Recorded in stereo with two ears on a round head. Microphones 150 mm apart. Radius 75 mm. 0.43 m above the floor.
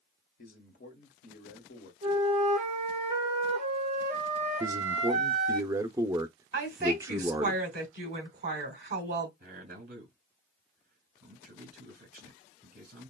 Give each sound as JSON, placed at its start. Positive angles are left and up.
{"t": 0.4, "sound": "a man speaking", "side_deg": 60, "distance_m": 1.6}
{"t": 2.0, "sound": "a flute", "side_deg": -35, "distance_m": 3.0}
{"t": 4.6, "sound": "a man speaking", "side_deg": -20, "distance_m": 0.7}
{"t": 6.5, "sound": "a woman speaking", "side_deg": -50, "distance_m": 4.0}
{"t": 9.4, "sound": "a man speaking", "side_deg": -55, "distance_m": 3.0}